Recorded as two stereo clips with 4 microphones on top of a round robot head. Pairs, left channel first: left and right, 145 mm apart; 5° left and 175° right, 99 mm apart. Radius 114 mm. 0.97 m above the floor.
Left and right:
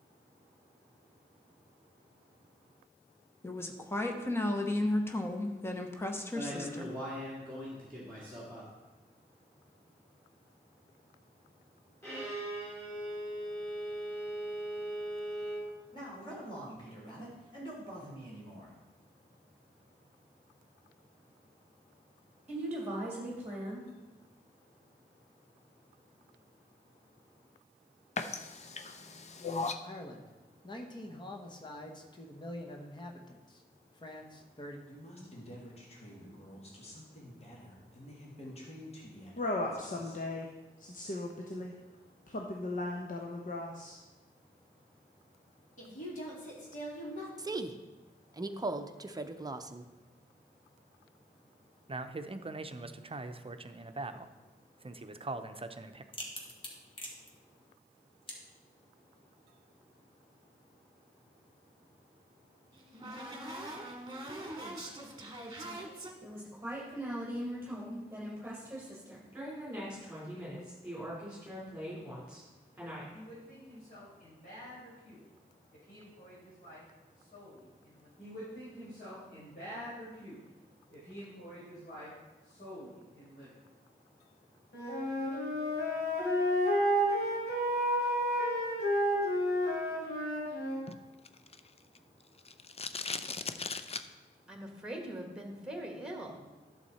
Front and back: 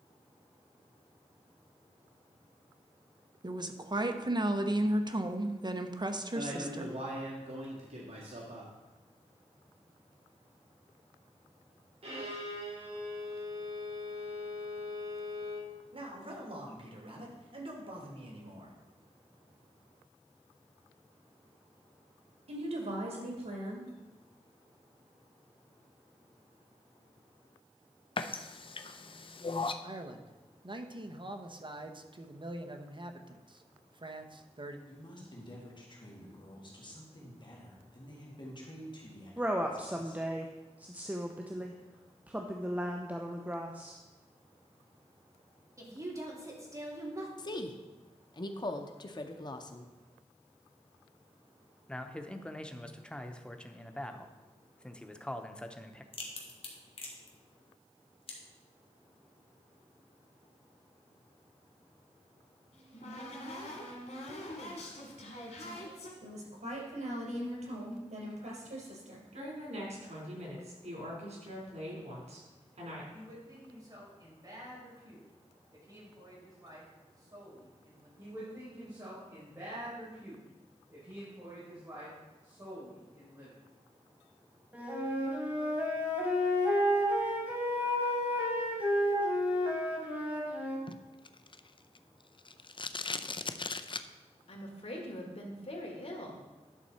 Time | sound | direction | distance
3.4 | a woman speaking | 160° left | 1.0 m
6.3 | a man speaking | 170° left | 1.7 m
12.0 | a violin | 165° left | 4 m
15.9 | a man speaking | 155° left | 2.5 m
22.5 | a woman speaking | 170° right | 1.8 m
28.2 | a running tap | 45° left | 0.6 m
29.8 | a man speaking | 150° left | 1.1 m
34.9 | a woman speaking | 45° left | 2 m
39.4 | a woman speaking | 110° left | 1.0 m
45.8 | a woman speaking | 125° left | 3 m
47.4 | a woman speaking | 30° right | 0.7 m
51.9 | a man speaking | 70° right | 0.7 m
56.1 | a crack | 35° left | 2.0 m
62.7 | a cupboard door | 30° right | 1.6 m
66.2 | a woman speaking | 170° right | 4 m
69.3 | a woman speaking | 175° right | 4 m
73.1 | a man speaking | 130° left | 5 m
78.2 | a man speaking | 125° left | 4.5 m
84.7 | a flute | 110° left | 3 m
90.9 | tape being pulled | 45° left | 0.6 m
94.5 | a woman speaking | 5° right | 1.9 m